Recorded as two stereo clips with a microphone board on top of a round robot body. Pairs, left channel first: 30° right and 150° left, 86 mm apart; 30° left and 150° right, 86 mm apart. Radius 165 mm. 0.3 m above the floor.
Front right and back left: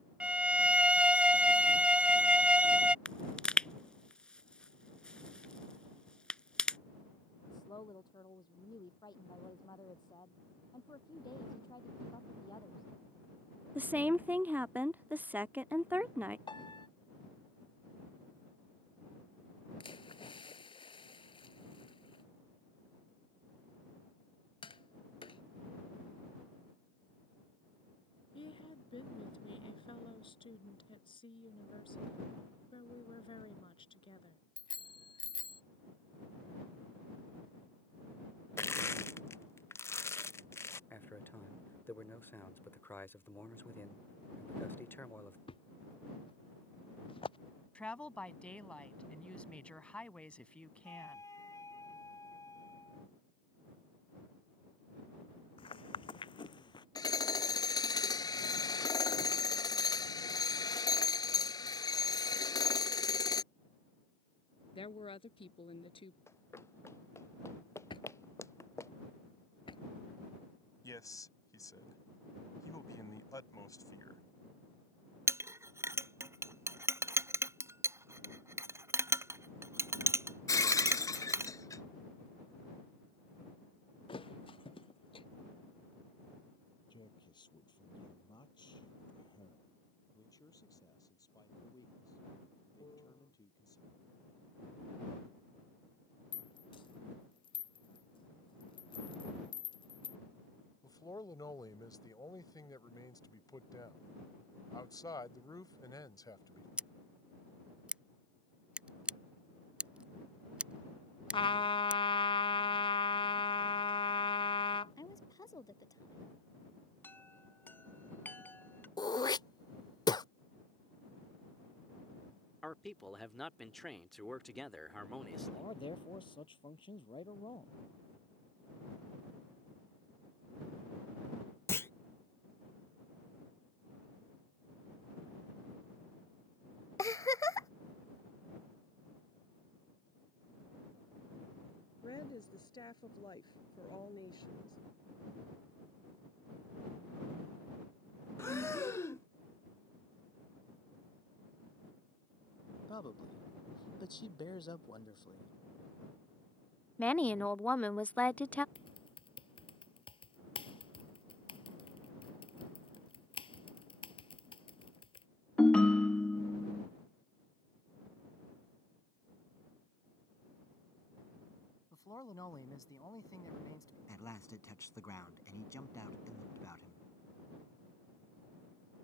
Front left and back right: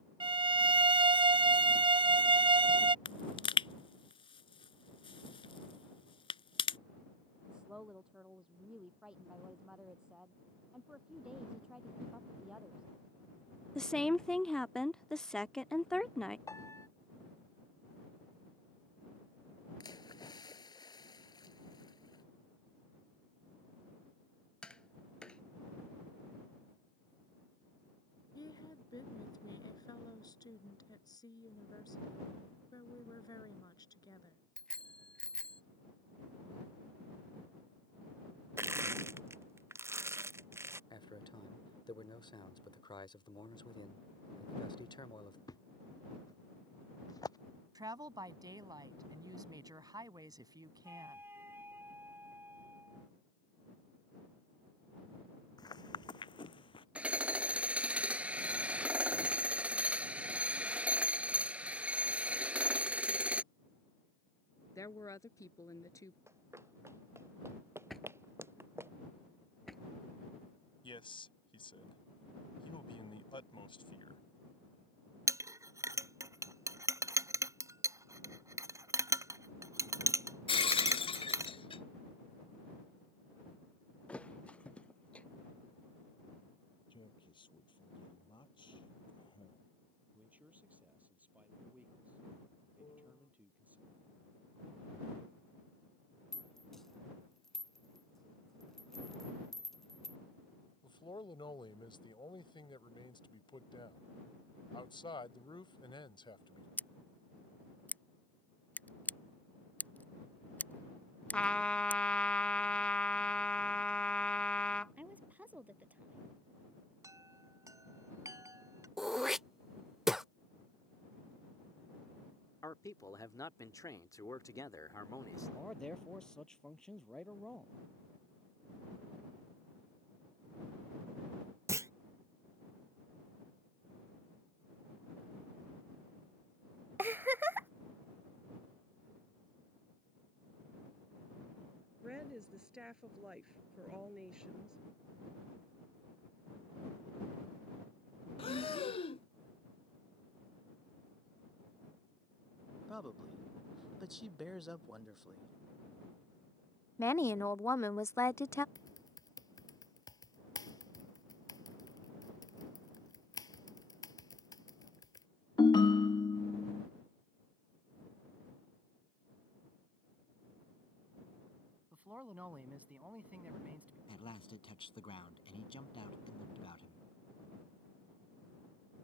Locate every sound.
0.2 s a violin: 130° right
3.0 s a pop: 50° left
7.5 s a woman speaking: 70° right
13.8 s a woman speaking: 105° left
16.5 s a piano: 20° right
19.8 s a splash: 10° right
24.6 s tapping: 50° right
28.4 s a woman speaking: 10° right
34.6 s a bicycle bell: 50° right
38.6 s crushing: 90° right
40.9 s a man speaking: 30° left
45.5 s a thud: 15° right
47.8 s a woman speaking: 105° right
50.8 s a flute: 85° right
55.6 s footsteps: 10° right; by 56.9 s 5° left
57.0 s hammering: 75° right
64.8 s a woman speaking: 20° right
66.3 s running footsteps: 90° right; by 68.9 s 85° right
67.9 s a drawer: 60° right
70.8 s a man speaking: 20° left
75.3 s a clink: 175° right
80.5 s breaking glass: 20° left
84.1 s a thud: 45° right
86.9 s a man speaking: 5° left
90.1 s a man speaking: 75° right
92.8 s a piano: 5° left
96.3 s a rattle: 55° right
100.8 s a man speaking: 10° left
106.8 s scissors: 85° left
111.3 s a trumpet: 50° right
115.0 s a woman speaking: 75° right
117.0 s a chime: 100° right
119.0 s throat clearing: 65° right
122.6 s a man speaking: 55° left
125.5 s a man speaking: 50° right
131.7 s a clunk: 95° right
137.0 s a giggle: 85° right
142.0 s a woman speaking: 70° right
148.4 s breathing: 30° left
152.9 s a man speaking: 65° right
157.0 s a woman speaking: 30° left
158.8 s typing on a keyboard: 15° right
165.6 s a ringtone: 45° left
171.9 s a man speaking: 75° right
174.1 s a man speaking: 25° left